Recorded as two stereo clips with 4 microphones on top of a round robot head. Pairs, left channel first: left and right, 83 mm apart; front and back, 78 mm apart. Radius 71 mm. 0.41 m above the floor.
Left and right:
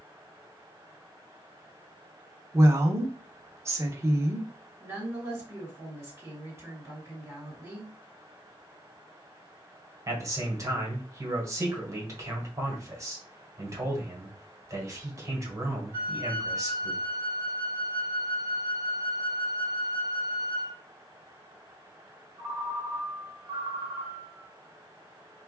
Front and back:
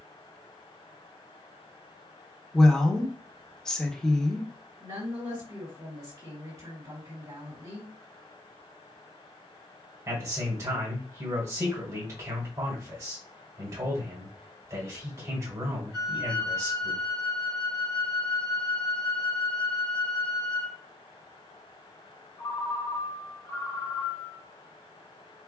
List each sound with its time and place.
2.5 s a woman speaking: 80° right, 1.2 m
4.8 s a woman speaking: 145° right, 2.5 m
10.1 s a man speaking: 135° right, 1.8 m
15.9 s a flute: 25° right, 1.7 m
22.4 s a ringtone: 40° right, 1.5 m